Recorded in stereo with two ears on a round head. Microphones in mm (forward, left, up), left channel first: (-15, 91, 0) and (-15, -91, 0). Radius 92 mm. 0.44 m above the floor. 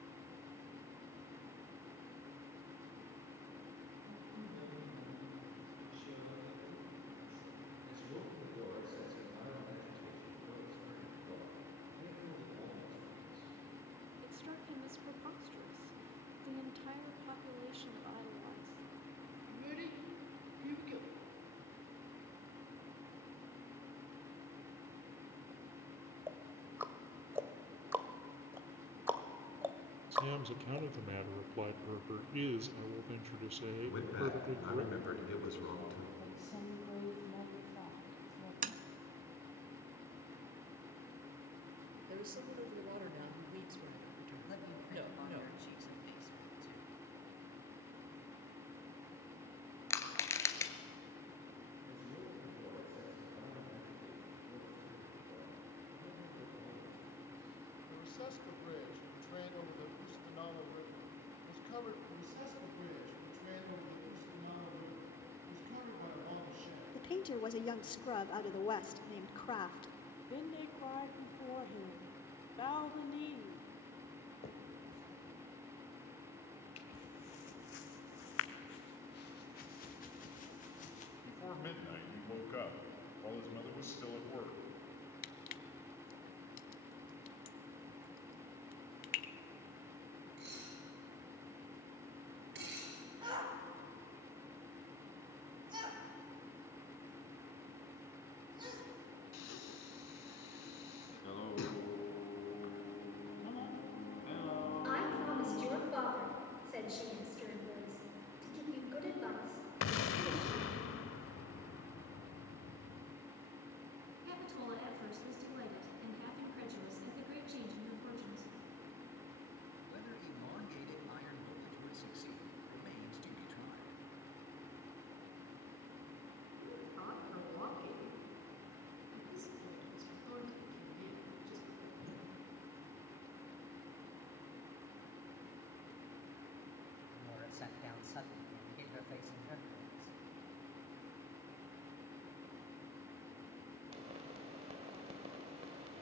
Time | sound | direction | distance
4.0 | a man speaking | 75° right (ahead or behind) | 9.5 m
7.9 | a man speaking | 20° right (ahead or behind) | 7.5 m
14.2 | a woman speaking | 30° right (ahead or behind) | 1.0 m
19.5 | a child speaking | 50° right (ahead or behind) | 4 m
26.3 | ticking | 10° right (ahead or behind) | 0.7 m
30.1 | a man speaking | 30° right (ahead or behind) | 0.8 m
33.8 | a man speaking | 70° left (ahead or behind) | 5.5 m
36.2 | a woman speaking | 15° left (ahead or behind) | 2.5 m
38.6 | tapping | 40° right (ahead or behind) | 0.6 m
42.1 | a woman speaking | 45° right (ahead or behind) | 1.6 m
44.5 | a man speaking | 60° left (ahead or behind) | 3 m
49.9 | crushing | 15° left (ahead or behind) | 1.9 m
51.9 | a man speaking | 15° right (ahead or behind) | 6 m
57.9 | a man speaking | 25° left (ahead or behind) | 2 m
62.1 | a man speaking | 40° right (ahead or behind) | 3.5 m
66.9 | a woman speaking | 25° left (ahead or behind) | 0.8 m
70.3 | a woman speaking | 25° left (ahead or behind) | 1.0 m
74.4 | a finger snap | 30° left (ahead or behind) | 2 m
76.9 | footsteps | 20° left (ahead or behind) | 1.7 m
81.2 | a man speaking | 10° left (ahead or behind) | 2.5 m
85.2 | crushing | 45° left (ahead or behind) | 0.9 m
90.4 | dishes clattering | 60° right (ahead or behind) | 5.5 m
93.2 | a shout | 25° right (ahead or behind) | 2.5 m
99.3 | breathing | 70° left (ahead or behind) | 1.8 m
101.1 | singing | 30° left (ahead or behind) | 2 m
104.8 | a woman speaking | 5° right (ahead or behind) | 8.5 m
109.8 | an explosion | 65° left (ahead or behind) | 0.8 m
114.2 | a woman speaking | 55° right (ahead or behind) | 4.5 m
119.8 | a man speaking | 70° left (ahead or behind) | 3 m
126.6 | a woman speaking | 75° right (ahead or behind) | 5.5 m
132.0 | a whoosh | 50° right (ahead or behind) | 4 m
137.1 | a man speaking | 10° left (ahead or behind) | 2.5 m
143.9 | a pop | 30° right (ahead or behind) | 1.4 m